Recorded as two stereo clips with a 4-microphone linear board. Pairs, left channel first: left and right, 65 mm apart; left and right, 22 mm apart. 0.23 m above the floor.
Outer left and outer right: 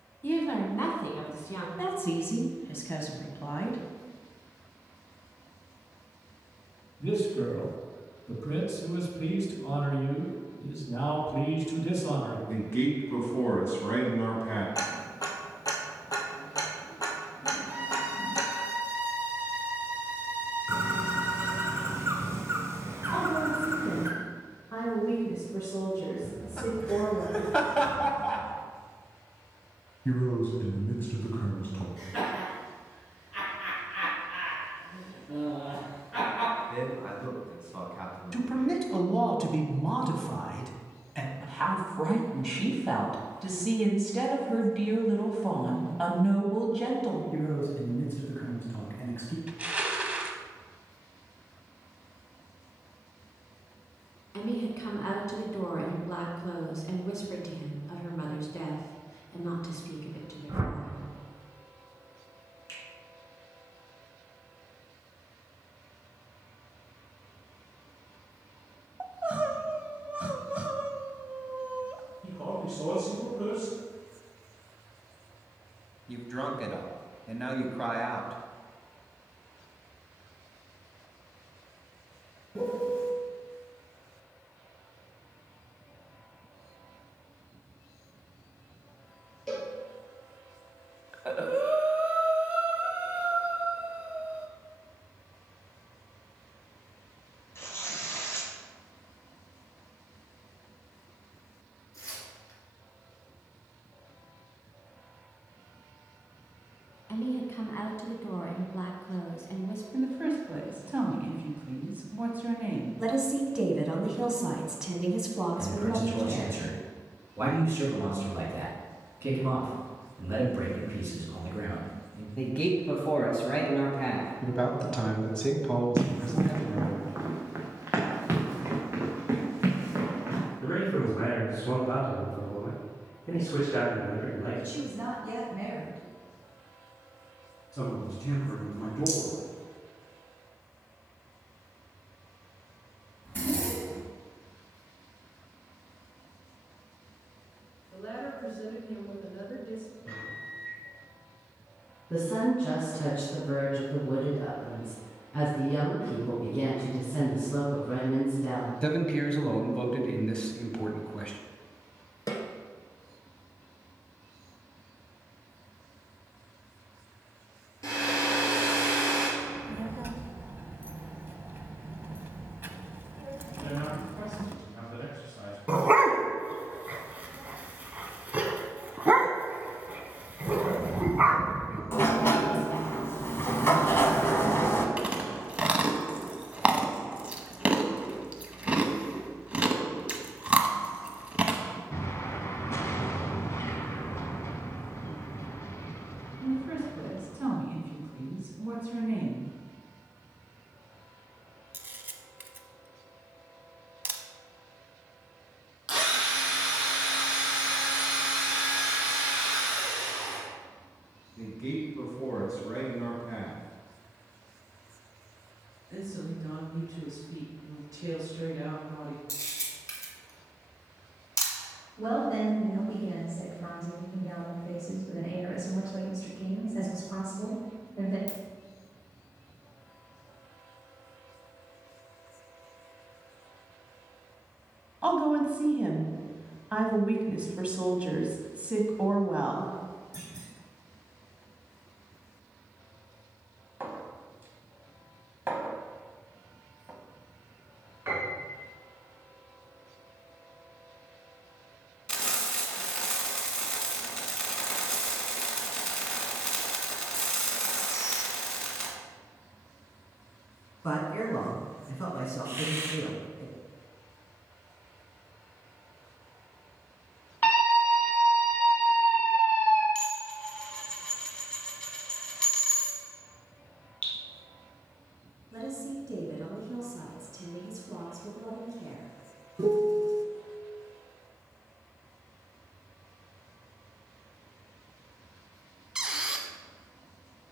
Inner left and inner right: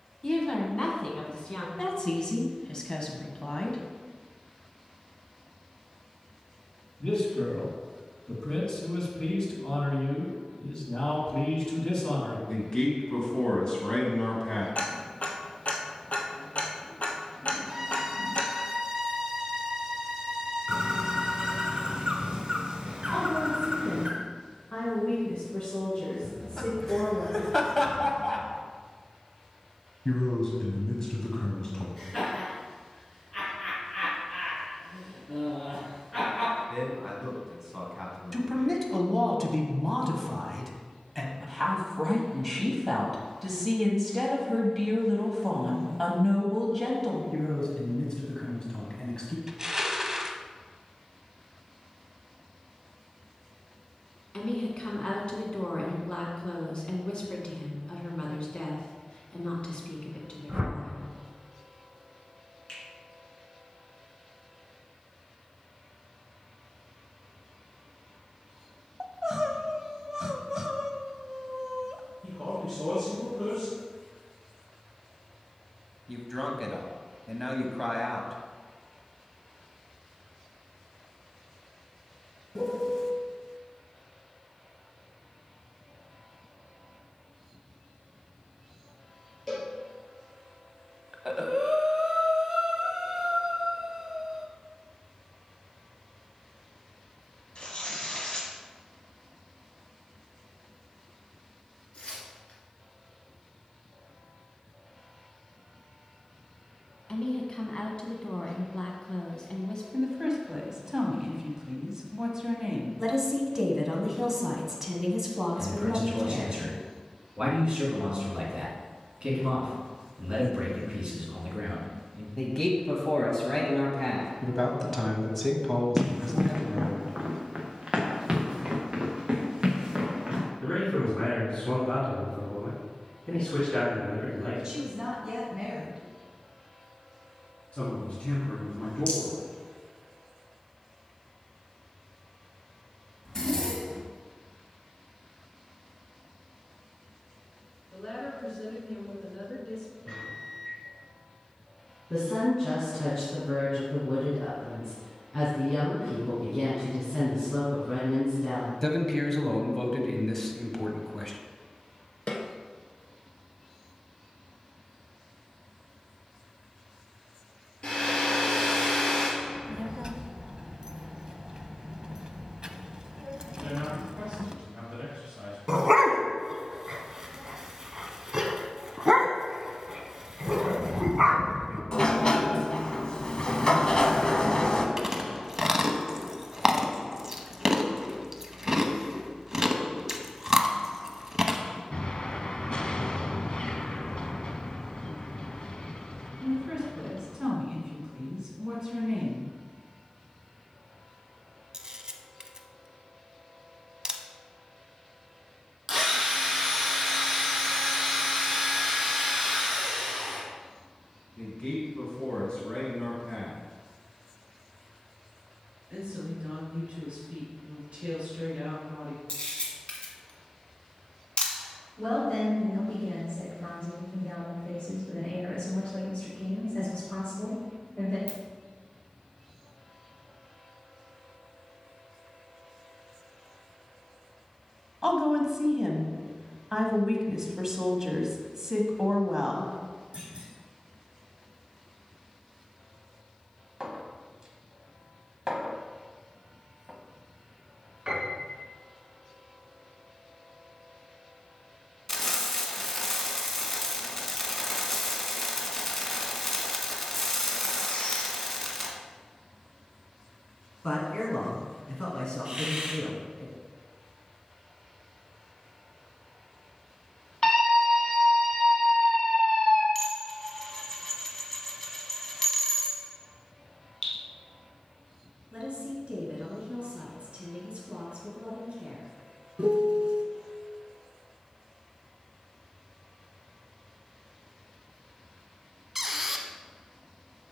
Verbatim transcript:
You've learned nothing of this young... That's easy, his cousin replied. This girl, the prince who is pleased to honor you, is now pleased to dishonor you. The gate before us, right in our path. I have a weakness for soldiers. Sit forward. He rose in the midst of the colonel's talk. Then I looked and saw Captain... To permit a law to be modified, and how frightened she felt to see instead of her dear little fawn, a noble gentle... He rose in the midst of the colonel's talk and excused... Emmy had come out to the door in her black clothes and whispered to him of her mother's death, and not to speak of it to their father. You hardly saw a single person. You've drunk it all, and now you cry out. Emmy had come out to the door in her black clothes and whispered... In the first place, tell me, if you please, what's your name? Let us seek David on the hillsides, tending his flocks with loving care. Why do you serve a monster like that? Kick him off, and let him break in pieces on the ground. The gate before us, right in our path. At about the time that Saint Paul was imprisoned at Rome. The rain from his lantern swung about to him for a moment. Then he switched out to another light. She was not yet married. Someone was tampering with my door. The latter presented him with another discipline. The sun just touched the verge of the wooded uplands as the young people began to descend the slope of Redmond's Dell. Seven peers alone voted in this important question. What's her name? The gate before us, right in our path. Instantly Don leaped to his feet, with tail straight out, body. Well then, we'll begin, said Franz, looking down on their faces with an air as much like Mister King's as was possible. And then I'll go and see him. I have a weakness for soldiers, sick or well. But ere long, I felt myself getting feel. Let us seek David on the hillsides, tending his flocks with loving care.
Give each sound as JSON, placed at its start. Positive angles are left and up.
{"t": 0.2, "sound": "a woman speaking", "side_deg": 35, "distance_m": 1.6}
{"t": 1.8, "sound": "a woman speaking", "side_deg": 40, "distance_m": 1.4}
{"t": 7.0, "sound": "a man speaking", "side_deg": 45, "distance_m": 2.5}
{"t": 12.5, "sound": "a man speaking", "side_deg": 40, "distance_m": 2.0}
{"t": 14.8, "sound": "ticking", "side_deg": 75, "distance_m": 1.2}
{"t": 17.7, "sound": "a violin", "side_deg": -30, "distance_m": 1.4}
{"t": 20.7, "sound": "a bird", "side_deg": -45, "distance_m": 1.3}
{"t": 23.1, "sound": "a woman speaking", "side_deg": 45, "distance_m": 2.5}
{"t": 26.2, "sound": "laughter", "side_deg": 15, "distance_m": 1.0}
{"t": 30.1, "sound": "a man speaking", "side_deg": 30, "distance_m": 1.2}
{"t": 32.0, "sound": "laughter", "side_deg": 5, "distance_m": 3.0}
{"t": 36.7, "sound": "a man speaking", "side_deg": -10, "distance_m": 1.9}
{"t": 38.3, "sound": "a man speaking", "side_deg": 5, "distance_m": 1.2}
{"t": 41.4, "sound": "a woman speaking", "side_deg": 0, "distance_m": 1.2}
{"t": 47.3, "sound": "a man speaking", "side_deg": 40, "distance_m": 1.2}
{"t": 49.5, "sound": "crushing", "side_deg": -20, "distance_m": 0.8}
{"t": 54.3, "sound": "a woman speaking", "side_deg": 55, "distance_m": 1.8}
{"t": 60.5, "sound": "a whoosh", "side_deg": -60, "distance_m": 1.4}
{"t": 62.7, "sound": "a finger snap", "side_deg": 50, "distance_m": 3.0}
{"t": 69.0, "sound": "crying", "side_deg": -20, "distance_m": 0.6}
{"t": 72.2, "sound": "a man speaking", "side_deg": 0, "distance_m": 2.5}
{"t": 76.1, "sound": "a man speaking", "side_deg": 5, "distance_m": 1.1}
{"t": 82.5, "sound": "a piano", "side_deg": 20, "distance_m": 1.2}
{"t": 89.5, "sound": "a cowbell", "side_deg": 5, "distance_m": 3.0}
{"t": 91.1, "sound": "breathing", "side_deg": -20, "distance_m": 0.7}
{"t": 97.5, "sound": "tearing paper", "side_deg": 45, "distance_m": 1.5}
{"t": 101.9, "sound": "tearing paper", "side_deg": 55, "distance_m": 2.5}
{"t": 107.1, "sound": "a woman speaking", "side_deg": 40, "distance_m": 1.4}
{"t": 109.9, "sound": "a woman speaking", "side_deg": -25, "distance_m": 1.3}
{"t": 113.0, "sound": "a woman speaking", "side_deg": -10, "distance_m": 1.5}
{"t": 115.5, "sound": "a man speaking", "side_deg": -40, "distance_m": 3.0}
{"t": 122.4, "sound": "a man speaking", "side_deg": 20, "distance_m": 1.1}
{"t": 124.4, "sound": "a man speaking", "side_deg": 10, "distance_m": 1.2}
{"t": 126.0, "sound": "running footsteps", "side_deg": -35, "distance_m": 0.8}
{"t": 130.6, "sound": "a man speaking", "side_deg": 55, "distance_m": 2.0}
{"t": 134.6, "sound": "a woman speaking", "side_deg": -25, "distance_m": 1.8}
{"t": 137.7, "sound": "a man speaking", "side_deg": 60, "distance_m": 2.0}
{"t": 139.1, "sound": "a rattle", "side_deg": 50, "distance_m": 1.6}
{"t": 143.2, "sound": "a zipper", "side_deg": 30, "distance_m": 1.6}
{"t": 147.9, "sound": "a woman speaking", "side_deg": 25, "distance_m": 3.0}
{"t": 150.1, "sound": "a microwave", "side_deg": 20, "distance_m": 2.5}
{"t": 152.1, "sound": "a woman speaking", "side_deg": 20, "distance_m": 2.5}
{"t": 158.8, "sound": "a man speaking", "side_deg": 15, "distance_m": 1.0}
{"t": 162.3, "sound": "a snare drum", "side_deg": 70, "distance_m": 1.1}
{"t": 167.8, "sound": "a hair dryer", "side_deg": 55, "distance_m": 2.5}
{"t": 169.4, "sound": "a child speaking", "side_deg": -35, "distance_m": 0.6}
{"t": 173.6, "sound": "a man speaking", "side_deg": -60, "distance_m": 3.0}
{"t": 175.7, "sound": "a dog barking", "side_deg": -25, "distance_m": 0.8}
{"t": 181.9, "sound": "a sliding door", "side_deg": 40, "distance_m": 0.7}
{"t": 185.0, "sound": "chewing", "side_deg": -20, "distance_m": 0.8}
{"t": 191.9, "sound": "an explosion", "side_deg": 50, "distance_m": 0.6}
{"t": 196.4, "sound": "a woman speaking", "side_deg": -25, "distance_m": 2.5}
{"t": 201.7, "sound": "a camera shutter", "side_deg": -35, "distance_m": 0.6}
{"t": 205.9, "sound": "a drill", "side_deg": -15, "distance_m": 3.0}
{"t": 211.4, "sound": "a man speaking", "side_deg": 55, "distance_m": 2.5}
{"t": 215.9, "sound": "a woman speaking", "side_deg": -55, "distance_m": 2.5}
{"t": 219.3, "sound": "a camera shutter", "side_deg": 55, "distance_m": 1.7}
{"t": 222.0, "sound": "a woman speaking", "side_deg": 55, "distance_m": 3.5}
{"t": 228.3, "sound": "a ringtone", "side_deg": 70, "distance_m": 2.5}
{"t": 235.0, "sound": "a woman speaking", "side_deg": -20, "distance_m": 1.1}
{"t": 240.1, "sound": "a clunk", "side_deg": -55, "distance_m": 3.0}
{"t": 243.8, "sound": "a clink", "side_deg": -30, "distance_m": 1.0}
{"t": 248.1, "sound": "a piano", "side_deg": -35, "distance_m": 2.5}
{"t": 252.1, "sound": "frying", "side_deg": 15, "distance_m": 1.8}
{"t": 257.9, "sound": "a squeak", "side_deg": 55, "distance_m": 1.2}
{"t": 260.8, "sound": "a man speaking", "side_deg": 40, "distance_m": 1.8}
{"t": 262.4, "sound": "a hiss", "side_deg": -40, "distance_m": 1.3}
{"t": 267.4, "sound": "a scream", "side_deg": 35, "distance_m": 2.5}
{"t": 269.9, "sound": "dishes clattering", "side_deg": 15, "distance_m": 0.9}
{"t": 274.0, "sound": "dripping", "side_deg": 15, "distance_m": 2.0}
{"t": 275.5, "sound": "a woman speaking", "side_deg": -60, "distance_m": 2.5}
{"t": 279.6, "sound": "a piano", "side_deg": -70, "distance_m": 0.7}
{"t": 285.9, "sound": "a squeak", "side_deg": -10, "distance_m": 0.7}